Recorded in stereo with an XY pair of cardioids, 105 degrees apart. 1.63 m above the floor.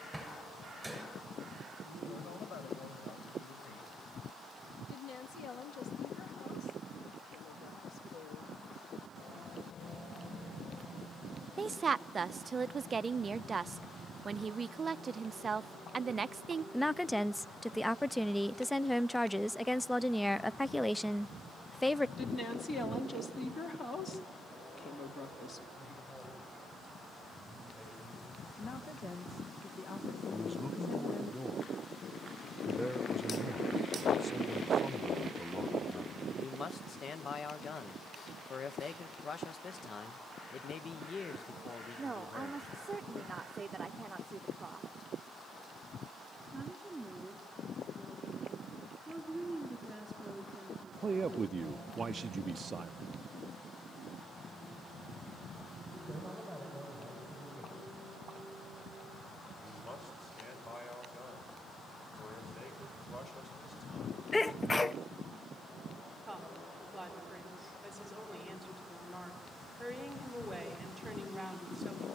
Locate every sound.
0.1 s a door slam: 10° right, 7 m
1.8 s a man speaking: 60° left, 7 m
4.9 s a woman speaking: 65° left, 2 m
11.6 s a woman speaking: 35° right, 0.6 m
16.7 s a woman speaking: 5° left, 0.6 m
22.2 s a woman speaking: 35° left, 4.5 m
25.8 s a man speaking: 5° left, 9 m
28.6 s a woman speaking: 45° left, 1.9 m
30.3 s a man speaking: 10° left, 1.1 m
36.4 s a man speaking: 45° left, 1.2 m
42.0 s a woman speaking: 25° right, 0.9 m
46.5 s a woman speaking: 15° right, 4 m
51.0 s a man speaking: 35° right, 0.6 m
55.8 s a man speaking: straight ahead, 6.5 m
59.6 s a man speaking: 20° left, 8 m
64.3 s a sneeze: 20° left, 0.9 m
66.3 s a woman speaking: 5° right, 4 m